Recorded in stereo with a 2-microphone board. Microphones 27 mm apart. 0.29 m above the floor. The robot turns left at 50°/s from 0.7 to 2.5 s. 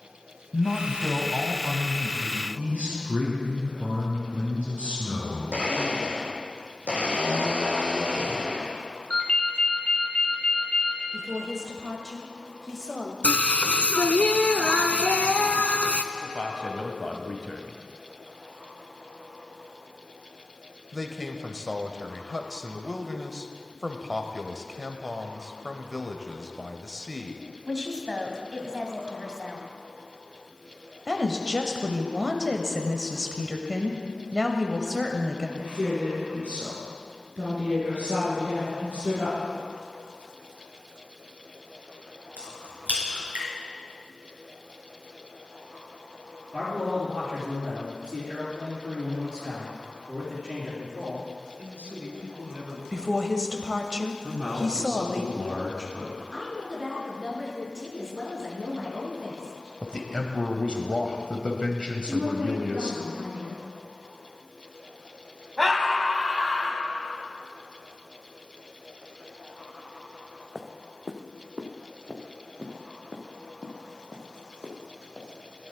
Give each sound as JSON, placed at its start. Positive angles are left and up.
{"t": 0.5, "sound": "a man speaking", "azimuth_deg": 100, "distance_m": 1.4}
{"t": 2.2, "sound": "a man speaking", "side_deg": -70, "distance_m": 4.0}
{"t": 5.5, "sound": "a blender", "side_deg": -60, "distance_m": 2.5}
{"t": 9.1, "sound": "a ringtone", "side_deg": 50, "distance_m": 2.0}
{"t": 11.1, "sound": "a woman speaking", "side_deg": 20, "distance_m": 0.9}
{"t": 13.2, "sound": "singing", "side_deg": 55, "distance_m": 0.6}
{"t": 16.1, "sound": "a man speaking", "side_deg": 40, "distance_m": 1.2}
{"t": 20.9, "sound": "a man speaking", "side_deg": 0, "distance_m": 0.9}
{"t": 27.7, "sound": "a woman speaking", "side_deg": -25, "distance_m": 1.7}
{"t": 31.1, "sound": "a woman speaking", "side_deg": -25, "distance_m": 1.0}
{"t": 35.6, "sound": "a woman speaking", "side_deg": -75, "distance_m": 4.0}
{"t": 42.4, "sound": "a crack", "side_deg": -75, "distance_m": 5.0}
{"t": 46.5, "sound": "a man speaking", "side_deg": -40, "distance_m": 3.5}
{"t": 51.6, "sound": "a man speaking", "side_deg": -60, "distance_m": 2.5}
{"t": 52.9, "sound": "a woman speaking", "side_deg": -30, "distance_m": 1.0}
{"t": 54.2, "sound": "a man speaking", "side_deg": 5, "distance_m": 2.5}
{"t": 56.3, "sound": "a woman speaking", "side_deg": -25, "distance_m": 4.0}
{"t": 59.8, "sound": "a man speaking", "side_deg": 35, "distance_m": 1.1}
{"t": 62.1, "sound": "a woman speaking", "side_deg": -60, "distance_m": 4.0}
{"t": 65.6, "sound": "a scream", "side_deg": -30, "distance_m": 1.9}
{"t": 70.5, "sound": "footsteps", "side_deg": -5, "distance_m": 1.3}